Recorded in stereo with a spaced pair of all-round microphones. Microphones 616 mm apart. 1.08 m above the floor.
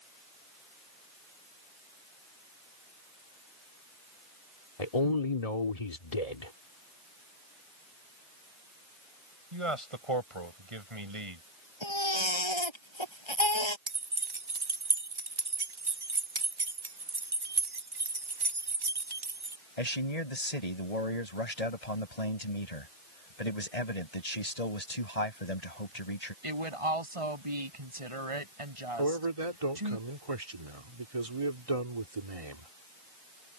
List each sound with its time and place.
4.8 s a man speaking: 75° left (ahead or behind)
9.5 s a man speaking: 55° right (ahead or behind)
11.8 s a baby crying: 45° left (ahead or behind)
13.9 s keys jangling: 40° right (ahead or behind)
19.8 s a man speaking: 85° left
26.4 s a woman speaking: 60° right (ahead or behind)
29.0 s a man speaking: 60° right (ahead or behind)